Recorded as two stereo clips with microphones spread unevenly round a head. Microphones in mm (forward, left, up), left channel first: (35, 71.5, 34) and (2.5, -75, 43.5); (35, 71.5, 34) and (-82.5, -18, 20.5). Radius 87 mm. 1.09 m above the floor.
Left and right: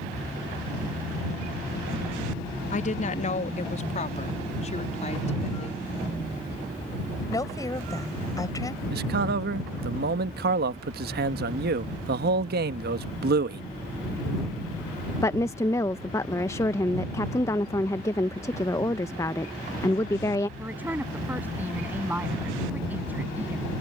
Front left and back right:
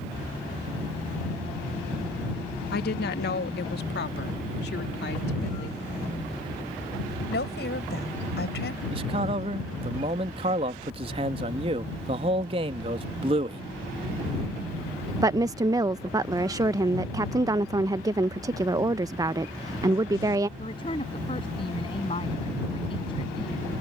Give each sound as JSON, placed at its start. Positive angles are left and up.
{"t": 2.7, "sound": "a woman speaking", "azimuth_deg": 45}
{"t": 7.3, "sound": "a woman speaking", "azimuth_deg": 10}
{"t": 8.9, "sound": "a man speaking", "azimuth_deg": -85}
{"t": 15.2, "sound": "a woman speaking", "azimuth_deg": 150}
{"t": 20.6, "sound": "a woman speaking", "azimuth_deg": -25}